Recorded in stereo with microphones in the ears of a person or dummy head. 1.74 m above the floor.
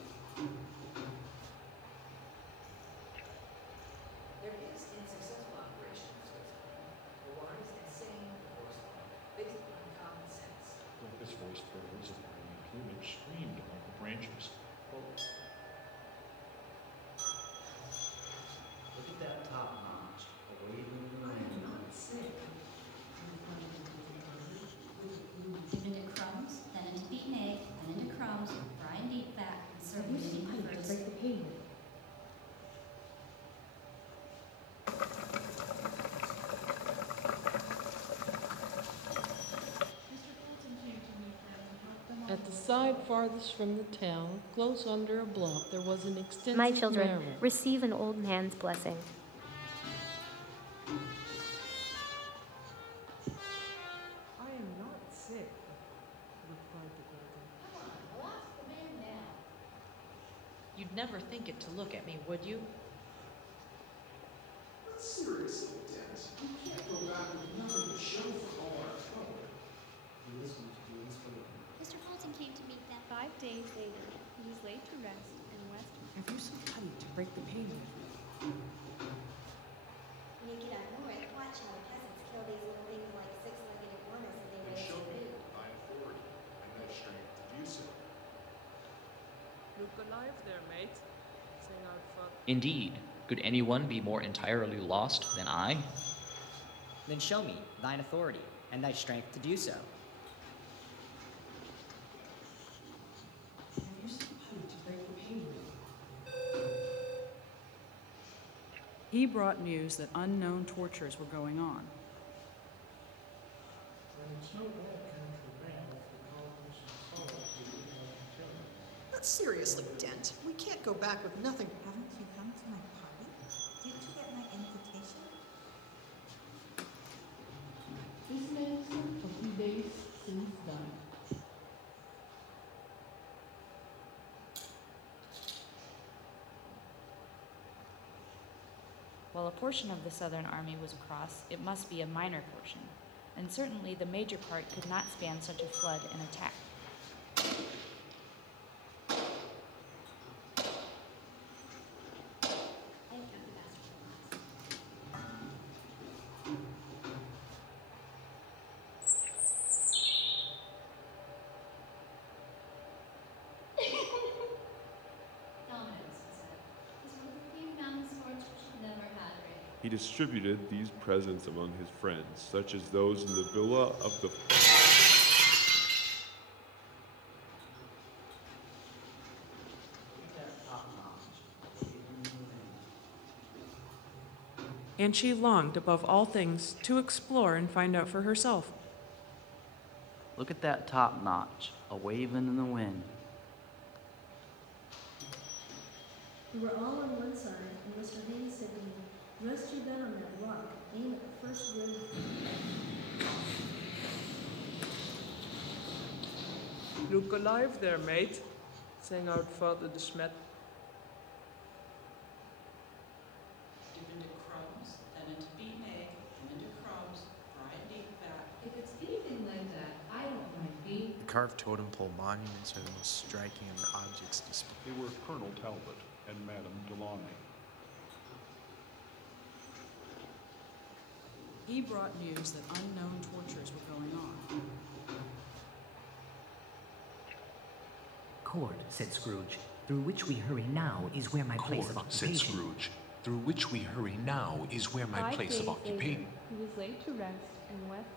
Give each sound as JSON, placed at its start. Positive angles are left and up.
{"t": 2.1, "sound": "footsteps", "side_deg": 75, "distance_m": 5.5}
{"t": 4.4, "sound": "a man speaking", "side_deg": -5, "distance_m": 6.5}
{"t": 11.0, "sound": "a man speaking", "side_deg": -5, "distance_m": 2.5}
{"t": 15.2, "sound": "a clink", "side_deg": 10, "distance_m": 8.5}
{"t": 18.9, "sound": "a man speaking", "side_deg": -55, "distance_m": 5.0}
{"t": 21.2, "sound": "a woman speaking", "side_deg": 85, "distance_m": 9.0}
{"t": 25.7, "sound": "a woman speaking", "side_deg": -65, "distance_m": 3.5}
{"t": 30.0, "sound": "a woman speaking", "side_deg": 60, "distance_m": 1.9}
{"t": 34.9, "sound": "boiling", "side_deg": 65, "distance_m": 0.5}
{"t": 40.1, "sound": "a woman speaking", "side_deg": -70, "distance_m": 2.5}
{"t": 42.3, "sound": "a woman speaking", "side_deg": -25, "distance_m": 0.7}
{"t": 46.5, "sound": "a woman speaking", "side_deg": -15, "distance_m": 0.6}
{"t": 49.4, "sound": "a trumpet", "side_deg": 65, "distance_m": 6.5}
{"t": 54.4, "sound": "a woman speaking", "side_deg": -30, "distance_m": 1.5}
{"t": 57.6, "sound": "a woman speaking", "side_deg": 30, "distance_m": 7.0}
{"t": 60.8, "sound": "a woman speaking", "side_deg": -5, "distance_m": 1.7}
{"t": 64.8, "sound": "a woman speaking", "side_deg": 80, "distance_m": 4.5}
{"t": 70.2, "sound": "a man speaking", "side_deg": 85, "distance_m": 9.0}
{"t": 71.8, "sound": "a woman speaking", "side_deg": -80, "distance_m": 1.8}
{"t": 73.1, "sound": "a woman speaking", "side_deg": -35, "distance_m": 0.9}
{"t": 76.2, "sound": "a woman speaking", "side_deg": -55, "distance_m": 1.3}
{"t": 80.4, "sound": "a woman speaking", "side_deg": -35, "distance_m": 5.0}
{"t": 84.6, "sound": "a man speaking", "side_deg": 80, "distance_m": 4.0}
{"t": 89.8, "sound": "a woman speaking", "side_deg": -65, "distance_m": 1.0}
{"t": 92.5, "sound": "a man speaking", "side_deg": -5, "distance_m": 1.0}
{"t": 97.1, "sound": "a man speaking", "side_deg": 75, "distance_m": 0.7}
{"t": 103.8, "sound": "a woman speaking", "side_deg": 55, "distance_m": 9.5}
{"t": 106.3, "sound": "a phone ringing", "side_deg": -5, "distance_m": 7.5}
{"t": 109.1, "sound": "a woman speaking", "side_deg": 45, "distance_m": 0.6}
{"t": 114.1, "sound": "a man speaking", "side_deg": -65, "distance_m": 2.5}
{"t": 119.1, "sound": "a woman speaking", "side_deg": -80, "distance_m": 1.3}
{"t": 121.8, "sound": "a woman speaking", "side_deg": -80, "distance_m": 2.5}
{"t": 128.3, "sound": "a woman speaking", "side_deg": 45, "distance_m": 2.0}
{"t": 134.6, "sound": "a camera shutter", "side_deg": -20, "distance_m": 5.0}
{"t": 139.3, "sound": "a woman speaking", "side_deg": 30, "distance_m": 0.8}
{"t": 145.6, "sound": "a cowbell", "side_deg": 55, "distance_m": 1.2}
{"t": 147.4, "sound": "an explosion", "side_deg": -65, "distance_m": 3.5}
{"t": 153.1, "sound": "a woman speaking", "side_deg": 45, "distance_m": 3.0}
{"t": 155.1, "sound": "dishes clattering", "side_deg": 35, "distance_m": 5.5}
{"t": 159.0, "sound": "a bird", "side_deg": 70, "distance_m": 9.5}
{"t": 163.8, "sound": "a giggle", "side_deg": 20, "distance_m": 1.3}
{"t": 165.7, "sound": "a woman speaking", "side_deg": 40, "distance_m": 4.5}
{"t": 169.8, "sound": "a man speaking", "side_deg": -35, "distance_m": 0.6}
{"t": 174.5, "sound": "breaking glass", "side_deg": -40, "distance_m": 2.5}
{"t": 180.1, "sound": "a man speaking", "side_deg": 20, "distance_m": 7.5}
{"t": 185.0, "sound": "a woman speaking", "side_deg": 45, "distance_m": 0.5}
{"t": 190.4, "sound": "a man speaking", "side_deg": 5, "distance_m": 0.7}
{"t": 196.5, "sound": "a woman speaking", "side_deg": -45, "distance_m": 3.0}
{"t": 202.1, "sound": "footsteps", "side_deg": 20, "distance_m": 2.0}
{"t": 207.1, "sound": "a woman speaking", "side_deg": 50, "distance_m": 0.9}
{"t": 213.9, "sound": "a woman speaking", "side_deg": 70, "distance_m": 5.0}
{"t": 218.6, "sound": "a woman speaking", "side_deg": 55, "distance_m": 7.0}
{"t": 221.2, "sound": "a man speaking", "side_deg": -70, "distance_m": 0.6}
{"t": 224.8, "sound": "a man speaking", "side_deg": 10, "distance_m": 1.2}
{"t": 231.7, "sound": "a woman speaking", "side_deg": 70, "distance_m": 1.4}
{"t": 238.4, "sound": "a man speaking", "side_deg": -10, "distance_m": 0.8}
{"t": 241.6, "sound": "a man speaking", "side_deg": 0, "distance_m": 1.1}
{"t": 245.2, "sound": "a woman speaking", "side_deg": -5, "distance_m": 0.9}